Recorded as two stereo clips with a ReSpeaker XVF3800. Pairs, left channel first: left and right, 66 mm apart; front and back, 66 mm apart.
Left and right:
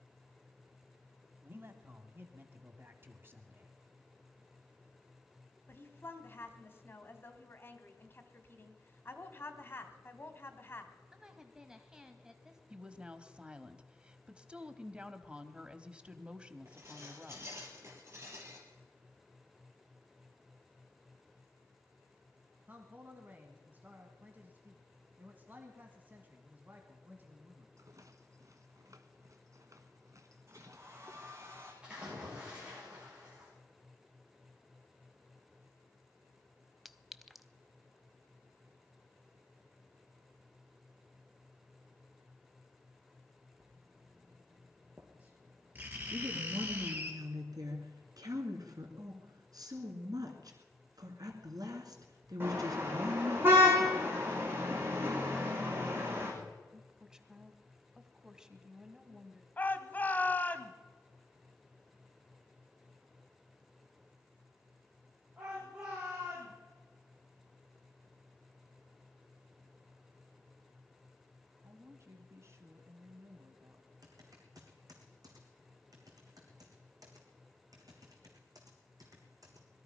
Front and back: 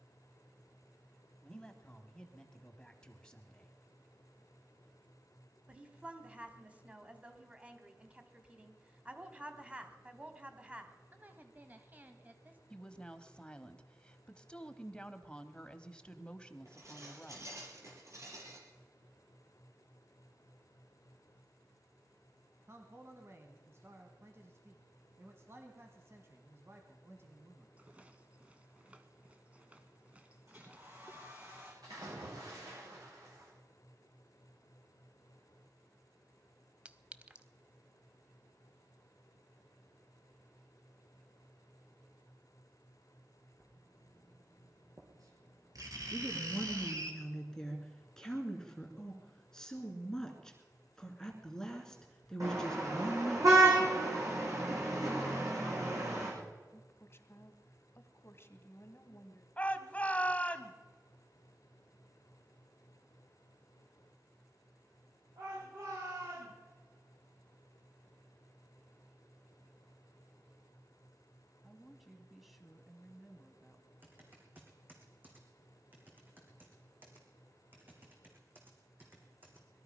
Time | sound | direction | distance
1.4 | a man speaking | 70° right | 1.8 m
5.7 | a woman speaking | 120° left | 1.6 m
11.1 | a woman speaking | 160° right | 1.0 m
12.7 | a woman speaking | 45° right | 0.9 m
16.6 | dishes clattering | 140° right | 4.5 m
22.7 | a man speaking | 145° right | 1.5 m
27.8 | a rattle | 115° right | 1.3 m
30.5 | a hair dryer | 135° right | 9 m
31.8 | a splash | 160° right | 9.5 m
36.9 | a clink | 175° right | 0.5 m
43.6 | writing | 155° right | 3 m
46.1 | a woman speaking | 80° right | 2.5 m
52.4 | a car horn | 145° right | 6.5 m
56.7 | a woman speaking | 15° right | 1.2 m
59.6 | a shout | 50° left | 1.1 m
65.4 | a shout | 165° right | 6.5 m
71.6 | a woman speaking | 95° right | 2 m
74.0 | typing on a keyboard | 120° right | 3.5 m